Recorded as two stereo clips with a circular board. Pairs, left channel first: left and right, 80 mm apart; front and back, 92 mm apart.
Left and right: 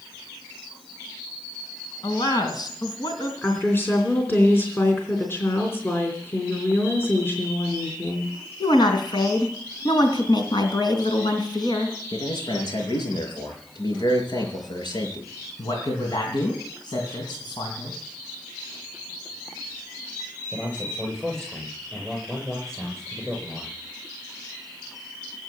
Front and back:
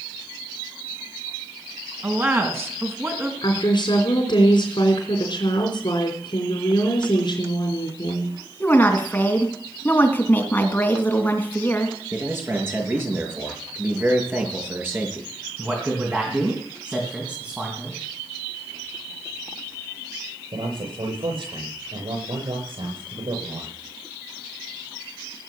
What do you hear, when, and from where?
2.0 s a woman speaking: 120° left, 3 m
3.4 s a woman speaking: 30° left, 3.5 m
8.6 s a woman speaking: 70° left, 3.5 m
12.1 s a man speaking: 115° left, 6 m
15.6 s a man speaking: 105° left, 3.5 m
20.5 s a man speaking: 175° left, 9.5 m